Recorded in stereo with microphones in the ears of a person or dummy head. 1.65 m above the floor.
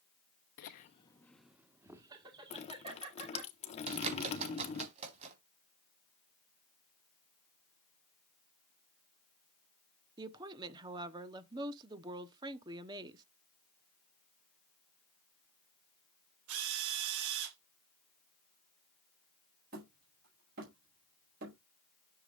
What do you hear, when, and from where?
0.6 s laughter: 55° left (ahead or behind), 0.9 m; by 3.5 s 35° right (ahead or behind), 3.5 m
2.5 s dripping: 40° left (ahead or behind), 1.8 m
3.9 s a bird: 40° right (ahead or behind), 3.5 m
10.2 s a woman speaking: 25° right (ahead or behind), 1.1 m
16.5 s a drill: 80° right, 1.6 m
19.7 s hammering: 55° right (ahead or behind), 6.5 m